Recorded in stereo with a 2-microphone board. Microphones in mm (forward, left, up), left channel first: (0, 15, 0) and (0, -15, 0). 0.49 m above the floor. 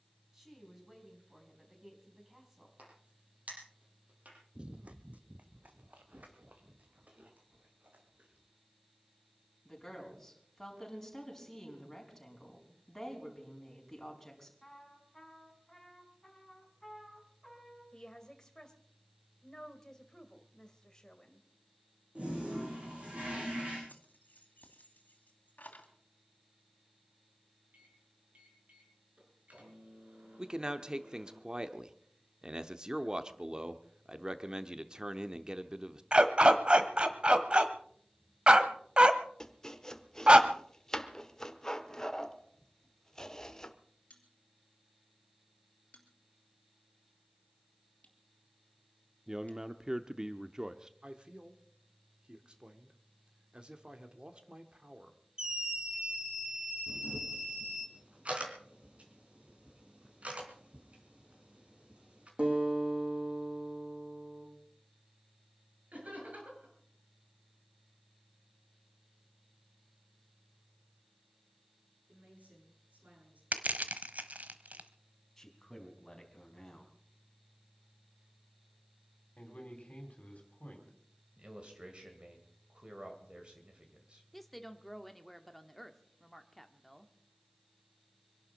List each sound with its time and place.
0.3 s a woman speaking: 10° right (ahead or behind), 4.5 m
2.8 s a crack: 65° right (ahead or behind), 7 m
4.5 s running footsteps: 35° right (ahead or behind), 0.8 m; by 8.5 s 75° right (ahead or behind), 5 m
9.7 s a woman speaking: 10° left (ahead or behind), 5 m
14.6 s a trumpet: 10° left (ahead or behind), 4.5 m
17.9 s a woman speaking: 20° left (ahead or behind), 2.5 m
22.1 s a toilet flushing: 55° right (ahead or behind), 7.5 m
23.9 s keys jangling: 80° left, 2.5 m
27.7 s a microwave: 65° right (ahead or behind), 4.5 m
30.4 s a man speaking: 25° right (ahead or behind), 0.8 m
36.1 s a dog barking: 40° right (ahead or behind), 1.2 m
39.4 s chopping: 20° left (ahead or behind), 1.1 m
44.1 s a bell: 50° left (ahead or behind), 3 m
49.3 s a man speaking: 20° right (ahead or behind), 0.7 m
51.0 s a man speaking: 35° right (ahead or behind), 1.5 m
55.4 s a scream: 25° right (ahead or behind), 3.5 m
56.9 s a camera shutter: 45° right (ahead or behind), 3.5 m
62.4 s a guitar: 45° right (ahead or behind), 5.5 m
65.9 s laughter: 60° right (ahead or behind), 9 m
72.1 s a woman speaking: 65° right (ahead or behind), 8.5 m
73.5 s crushing: 65° right (ahead or behind), 1.0 m
75.4 s a man speaking: 15° left (ahead or behind), 3.5 m
79.4 s a man speaking: 45° left (ahead or behind), 3.5 m
81.4 s a man speaking: 40° right (ahead or behind), 2 m
84.3 s a woman speaking: 5° left (ahead or behind), 1.1 m